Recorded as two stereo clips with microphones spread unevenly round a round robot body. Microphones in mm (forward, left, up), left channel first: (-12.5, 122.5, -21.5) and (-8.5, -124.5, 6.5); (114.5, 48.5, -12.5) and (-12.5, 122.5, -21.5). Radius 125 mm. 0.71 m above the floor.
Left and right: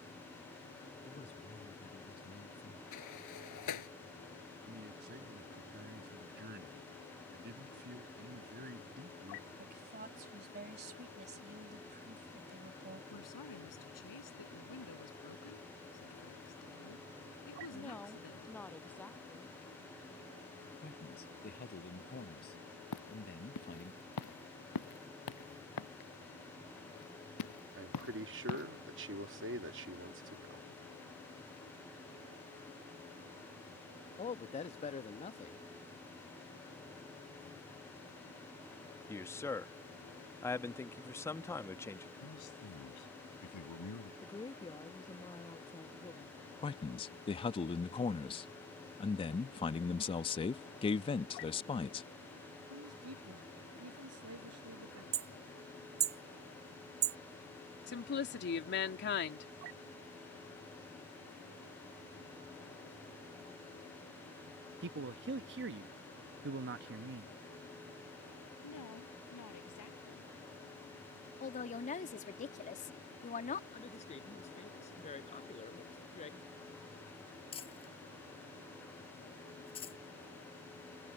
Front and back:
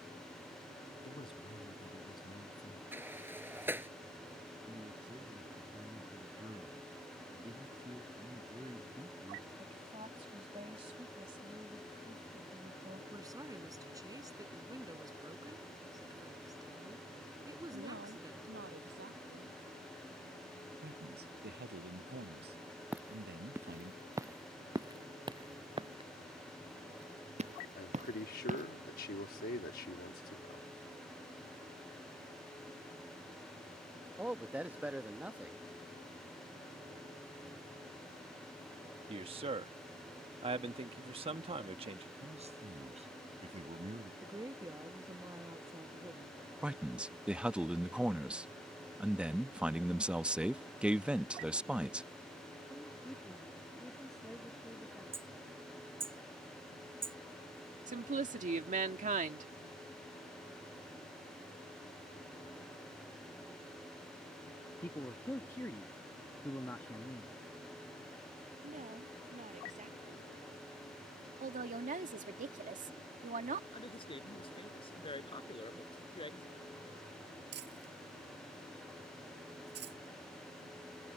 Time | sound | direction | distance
1.0 | a man speaking | 25° left | ?
2.9 | a sliding door | 75° left | ?
4.7 | a man speaking | 140° right | ?
9.6 | a woman speaking | 145° right | ?
13.1 | a woman speaking | 85° left | ?
17.7 | a woman speaking | 175° left | ?
20.8 | a man speaking | 145° left | ?
22.9 | footsteps | 70° left | ?
27.8 | a man speaking | 45° right | ?
34.2 | a man speaking | 85° left | ?
39.1 | a man speaking | 155° left | ?
42.2 | a man speaking | 105° left | ?
44.2 | a woman speaking | 125° left | ?
46.6 | a man speaking | 80° left | ?
52.7 | a woman speaking | 120° right | ?
55.1 | hammering | 130° right | ?
57.9 | a woman speaking | 130° left | ?
64.8 | a man speaking | 105° right | ?
68.6 | a woman speaking | 110° left | ?
71.4 | a man speaking | 140° left | ?
73.7 | a woman speaking | 25° left | ?
77.5 | crumpling | 160° left | ?